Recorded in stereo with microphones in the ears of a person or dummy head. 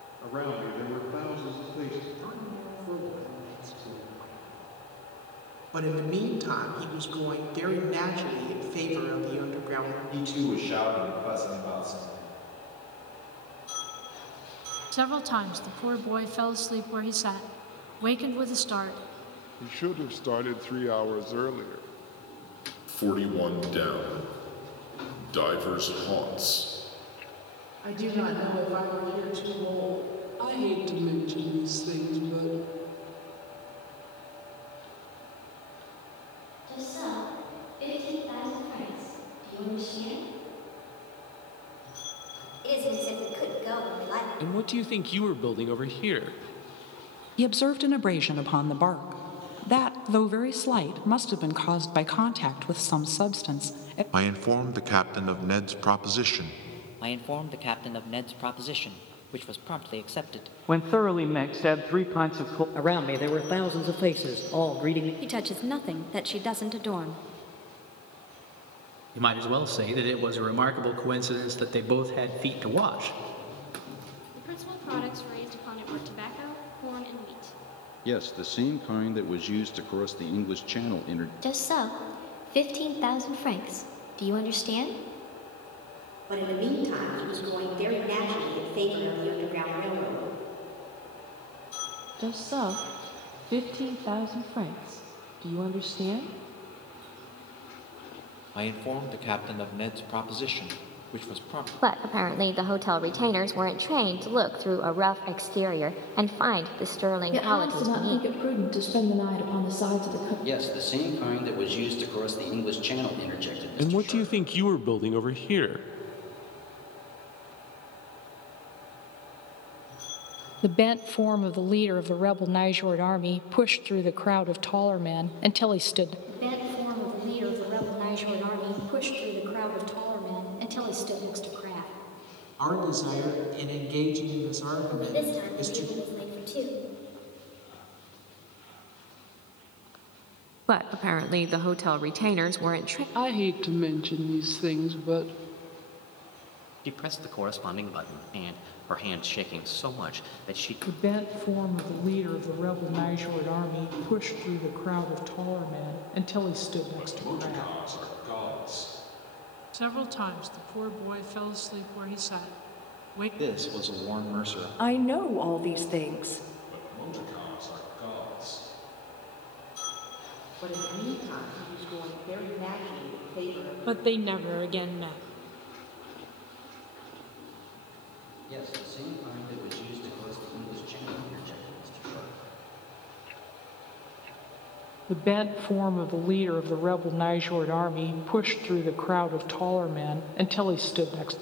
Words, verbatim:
Around me, there were thousands of faces burning for life. But in the meantime, he was going very naturally in favor of the underground. He too was shouting and fussing about something. Several times, the poor boy fell asleep where he sat, wakened with a start. He should have started three hours earlier. forty-one down. Divers Haunts. I do not know if I were here too long. I hate to mention these things, but... To sell fifty thousand francs. Do you understand? It isn't as if we couldn't go when we like. And what do you think you were building over here? He observed an abrasion upon the bark. That, though very slight, must have been caused by contact with some substance. I informed the captain of Ned's proposition. I informed the captain of Ned's proposition, which was promptly accepted. When thoroughly mixed, add three pints of cold. Around me there were thousands of faces, all greeting me. He touches nothing that she doesn't adorn. You might as well say that it was a remarkable coincidence that they both had feet to wash. The principal products raised upon it were tobacco, corn, and wheat. Yes, the same kind that was used to cross the English Channel in... Just so. Fifteen thousand francs. Do you understand? But in the meantime, he was going very naturally in favor of the Underground Railroad. Just so. Fifteen thousand francs. Do you understand? I informed the captain of Ned's proposition, which was prompt. But apparently the hotel retainers weren't trained to look through a rough exterior and find the sterling Yet qualities beneath. Yet Hans did not think it prudent to spend the night upon the sides of the coast. Yes, the same kind that was used to cross the English Channel, interjected Mister And what Sharp. Do you think you were building over here? The bent form of the leader of the rebel Nijord army pushed through the crowd of taller men until he stood. The bent form of the leader of the rebel Nijord army pushed through the crowd of taller men until he stood next to Kraft. Our desire in engaging in this argument this time, is to... was late for two. But apparently the hotel retainers weren't trained. I hate to mention these things, but... She pressed the corresponding button, and her hand shaking so much that she... The bent form of the leader of the rebel Nijord army pushed through the crowd of taller men until he stood next to Kraft. Several times the poor boy fell asleep where he sat. Wake this was a Warren Mercer. I know all these things. But motorcars are gods. But in the meantime, he was going very naturally in favor of... But they never again met. Yes, the same kind that was used to cross the English Channel, interjected Mister Sharp. The bent form of the leader of the rebel Nijord army pushed through the crowd of taller men until he stood next to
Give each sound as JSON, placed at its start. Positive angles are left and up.
{"t": 0.2, "sound": "a man speaking", "side_deg": 60, "distance_m": 3.0}
{"t": 2.1, "sound": "a man speaking", "side_deg": -80, "distance_m": 3.0}
{"t": 5.7, "sound": "a woman speaking", "side_deg": -70, "distance_m": 3.0}
{"t": 10.1, "sound": "a man speaking", "side_deg": 40, "distance_m": 8.0}
{"t": 14.9, "sound": "a woman speaking", "side_deg": -75, "distance_m": 0.9}
{"t": 19.6, "sound": "a man speaking", "side_deg": 45, "distance_m": 0.5}
{"t": 22.9, "sound": "a man speaking", "side_deg": 80, "distance_m": 3.0}
{"t": 27.8, "sound": "a woman speaking", "side_deg": -55, "distance_m": 4.5}
{"t": 30.4, "sound": "a woman speaking", "side_deg": -70, "distance_m": 4.5}
{"t": 36.7, "sound": "a woman speaking", "side_deg": 85, "distance_m": 8.0}
{"t": 42.6, "sound": "a woman speaking", "side_deg": 80, "distance_m": 5.0}
{"t": 44.4, "sound": "a man speaking", "side_deg": 60, "distance_m": 0.8}
{"t": 47.4, "sound": "a woman speaking", "side_deg": 50, "distance_m": 0.9}
{"t": 54.1, "sound": "a man speaking", "side_deg": -85, "distance_m": 0.8}
{"t": 57.0, "sound": "a man speaking", "side_deg": 30, "distance_m": 1.0}
{"t": 60.7, "sound": "a man speaking", "side_deg": 5, "distance_m": 0.6}
{"t": 62.8, "sound": "a man speaking", "side_deg": 10, "distance_m": 0.9}
{"t": 65.2, "sound": "a woman speaking", "side_deg": -5, "distance_m": 1.0}
{"t": 69.2, "sound": "a man speaking", "side_deg": -60, "distance_m": 1.1}
{"t": 74.4, "sound": "a woman speaking", "side_deg": 70, "distance_m": 2.5}
{"t": 78.0, "sound": "a man speaking", "side_deg": 55, "distance_m": 0.6}
{"t": 81.4, "sound": "a woman speaking", "side_deg": 45, "distance_m": 1.2}
{"t": 86.3, "sound": "a woman speaking", "side_deg": -45, "distance_m": 3.5}
{"t": 92.2, "sound": "a woman speaking", "side_deg": -20, "distance_m": 0.9}
{"t": 98.5, "sound": "a man speaking", "side_deg": 25, "distance_m": 1.6}
{"t": 101.8, "sound": "a woman speaking", "side_deg": -15, "distance_m": 0.7}
{"t": 107.3, "sound": "a woman speaking", "side_deg": 40, "distance_m": 2.0}
{"t": 110.5, "sound": "a man speaking", "side_deg": 40, "distance_m": 3.5}
{"t": 113.8, "sound": "a man speaking", "side_deg": 45, "distance_m": 0.6}
{"t": 120.6, "sound": "a woman speaking", "side_deg": 45, "distance_m": 0.5}
{"t": 126.3, "sound": "a woman speaking", "side_deg": -55, "distance_m": 3.5}
{"t": 132.6, "sound": "a woman speaking", "side_deg": -80, "distance_m": 4.0}
{"t": 134.9, "sound": "a woman speaking", "side_deg": 30, "distance_m": 6.5}
{"t": 140.7, "sound": "a woman speaking", "side_deg": -50, "distance_m": 0.6}
{"t": 143.2, "sound": "a woman speaking", "side_deg": -5, "distance_m": 0.8}
{"t": 146.8, "sound": "a man speaking", "side_deg": 80, "distance_m": 1.0}
{"t": 150.9, "sound": "a woman speaking", "side_deg": 65, "distance_m": 1.2}
{"t": 157.0, "sound": "a man speaking", "side_deg": 60, "distance_m": 4.0}
{"t": 159.7, "sound": "a woman speaking", "side_deg": -85, "distance_m": 1.3}
{"t": 163.4, "sound": "a man speaking", "side_deg": -30, "distance_m": 2.5}
{"t": 164.8, "sound": "a woman speaking", "side_deg": 10, "distance_m": 1.4}
{"t": 166.7, "sound": "a man speaking", "side_deg": 80, "distance_m": 7.0}
{"t": 170.6, "sound": "a woman speaking", "side_deg": 25, "distance_m": 3.0}
{"t": 173.9, "sound": "a woman speaking", "side_deg": -25, "distance_m": 0.9}
{"t": 178.5, "sound": "a man speaking", "side_deg": 20, "distance_m": 8.0}
{"t": 185.1, "sound": "a woman speaking", "side_deg": 10, "distance_m": 1.0}